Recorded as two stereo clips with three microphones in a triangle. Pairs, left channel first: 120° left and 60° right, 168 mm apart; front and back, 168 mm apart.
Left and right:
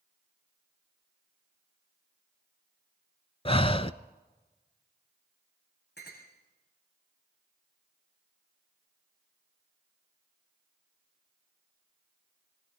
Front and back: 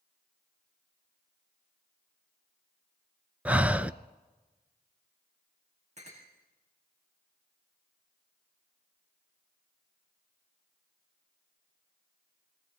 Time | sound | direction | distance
3.5 | breathing | 105° left | 0.6 m
6.0 | a clink | 130° left | 5.5 m